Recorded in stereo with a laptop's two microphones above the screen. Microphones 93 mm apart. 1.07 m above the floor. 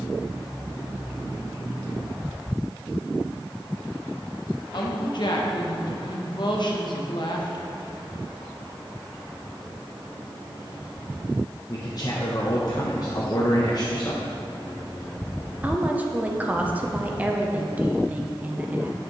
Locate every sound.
4.7 s a woman speaking: 55° left (ahead or behind), 0.8 m
11.7 s a man speaking: 45° left (ahead or behind), 0.6 m
15.6 s a woman speaking: 15° right (ahead or behind), 0.6 m